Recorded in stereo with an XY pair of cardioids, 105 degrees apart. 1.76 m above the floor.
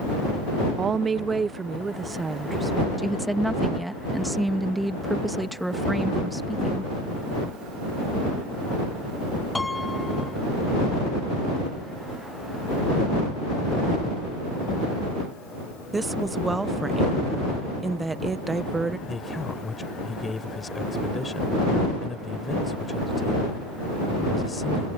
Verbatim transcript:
All made way for me with a silent respect. She had said nothing yet, and seemed indeed purposely to refrain from speaking. This was well framed, in that it diverted the account which he gave of his expedition, and of the events which had taken place. It was a singular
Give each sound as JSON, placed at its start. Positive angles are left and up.
{"t": 0.8, "sound": "a woman speaking", "azimuth_deg": -45}
{"t": 3.0, "sound": "a woman speaking", "azimuth_deg": -5}
{"t": 9.6, "sound": "a piano", "azimuth_deg": 15}
{"t": 15.9, "sound": "a woman speaking", "azimuth_deg": -20}
{"t": 19.1, "sound": "a man speaking", "azimuth_deg": 25}